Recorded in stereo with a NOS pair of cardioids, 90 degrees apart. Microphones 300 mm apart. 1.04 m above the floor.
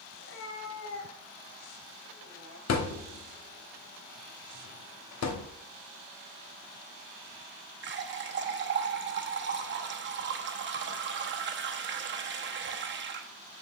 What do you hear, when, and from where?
0.2 s a cat meowing: 40° left, 1.2 m; by 2.6 s 65° left, 2.5 m
2.7 s a thud: 65° left, 1.1 m
7.8 s a running tap: 40° right, 1.0 m